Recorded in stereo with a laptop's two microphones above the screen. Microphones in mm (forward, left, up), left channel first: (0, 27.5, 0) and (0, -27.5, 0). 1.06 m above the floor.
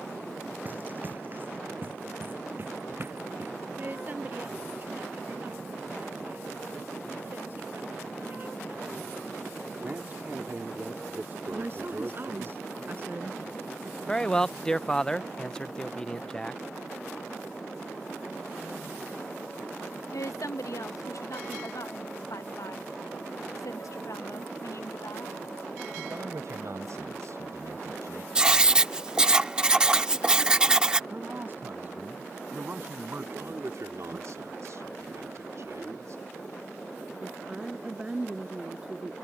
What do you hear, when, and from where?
0.7 s running footsteps: 35° right (ahead or behind); by 3.5 s 45° right (ahead or behind)
3.8 s a woman speaking: 35° right (ahead or behind)
9.8 s a man speaking: 40° right (ahead or behind)
11.5 s a woman speaking: 45° right (ahead or behind)
14.1 s a man speaking: 15° left (ahead or behind)
20.1 s a woman speaking: 75° left (ahead or behind)
26.0 s a man speaking: 60° right (ahead or behind)
28.4 s writing: 15° right (ahead or behind)
31.1 s a man speaking: 35° right (ahead or behind)
33.2 s a man speaking: 65° right (ahead or behind)
37.2 s a woman speaking: 15° right (ahead or behind)